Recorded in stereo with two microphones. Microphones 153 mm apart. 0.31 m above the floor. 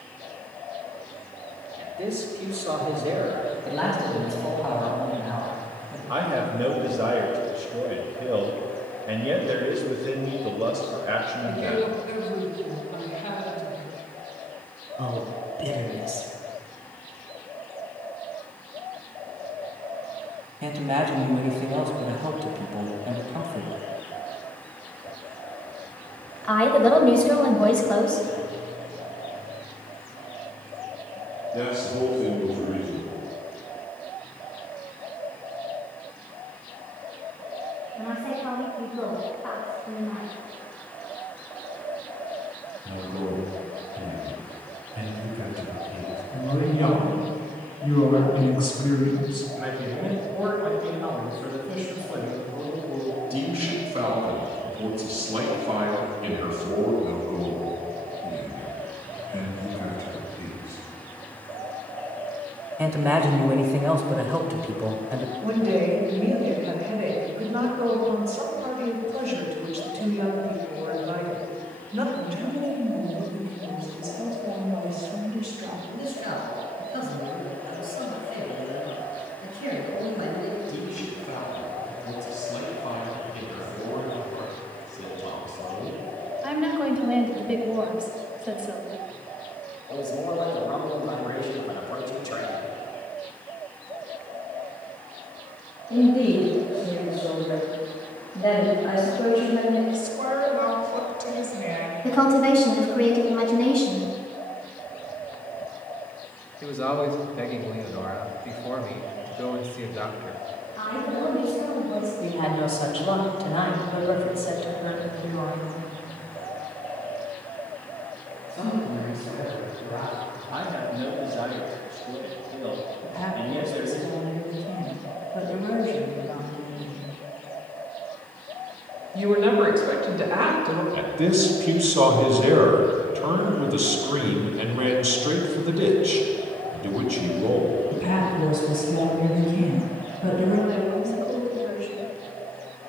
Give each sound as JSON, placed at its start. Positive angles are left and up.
{"t": 1.8, "sound": "a man speaking", "side_deg": -50, "distance_m": 2.0}
{"t": 3.6, "sound": "a man speaking", "side_deg": 0, "distance_m": 2.5}
{"t": 6.1, "sound": "a man speaking", "side_deg": -25, "distance_m": 1.0}
{"t": 11.4, "sound": "a woman speaking", "side_deg": 55, "distance_m": 3.0}
{"t": 15.0, "sound": "a man speaking", "side_deg": -50, "distance_m": 2.0}
{"t": 20.6, "sound": "a man speaking", "side_deg": -45, "distance_m": 1.6}
{"t": 26.4, "sound": "a woman speaking", "side_deg": 5, "distance_m": 1.2}
{"t": 31.5, "sound": "a man speaking", "side_deg": 25, "distance_m": 4.0}
{"t": 38.0, "sound": "a woman speaking", "side_deg": 5, "distance_m": 2.5}
{"t": 42.9, "sound": "a man speaking", "side_deg": -55, "distance_m": 1.9}
{"t": 46.3, "sound": "a woman speaking", "side_deg": 30, "distance_m": 3.0}
{"t": 49.5, "sound": "a man speaking", "side_deg": -10, "distance_m": 1.8}
{"t": 53.3, "sound": "a man speaking", "side_deg": -45, "distance_m": 3.0}
{"t": 57.0, "sound": "a man speaking", "side_deg": 20, "distance_m": 3.0}
{"t": 62.8, "sound": "a man speaking", "side_deg": -15, "distance_m": 1.2}
{"t": 65.4, "sound": "a woman speaking", "side_deg": -45, "distance_m": 3.0}
{"t": 72.2, "sound": "a woman speaking", "side_deg": -40, "distance_m": 1.5}
{"t": 75.9, "sound": "a man speaking", "side_deg": 70, "distance_m": 3.5}
{"t": 80.7, "sound": "a man speaking", "side_deg": 55, "distance_m": 1.9}
{"t": 86.4, "sound": "a woman speaking", "side_deg": -10, "distance_m": 1.2}
{"t": 89.9, "sound": "a man speaking", "side_deg": 25, "distance_m": 1.7}
{"t": 95.9, "sound": "a woman speaking", "side_deg": 30, "distance_m": 1.8}
{"t": 99.9, "sound": "a woman speaking", "side_deg": -65, "distance_m": 2.0}
{"t": 102.0, "sound": "a woman speaking", "side_deg": 5, "distance_m": 3.5}
{"t": 106.6, "sound": "a man speaking", "side_deg": 10, "distance_m": 1.0}
{"t": 110.7, "sound": "a woman speaking", "side_deg": 35, "distance_m": 3.5}
{"t": 112.2, "sound": "a woman speaking", "side_deg": 40, "distance_m": 2.0}
{"t": 118.5, "sound": "a man speaking", "side_deg": 40, "distance_m": 2.5}
{"t": 120.5, "sound": "a man speaking", "side_deg": -30, "distance_m": 2.5}
{"t": 123.0, "sound": "a woman speaking", "side_deg": 25, "distance_m": 3.0}
{"t": 129.1, "sound": "a woman speaking", "side_deg": -35, "distance_m": 1.7}
{"t": 130.9, "sound": "a man speaking", "side_deg": -50, "distance_m": 1.4}
{"t": 137.9, "sound": "a woman speaking", "side_deg": 65, "distance_m": 3.0}
{"t": 140.7, "sound": "a woman speaking", "side_deg": -55, "distance_m": 2.5}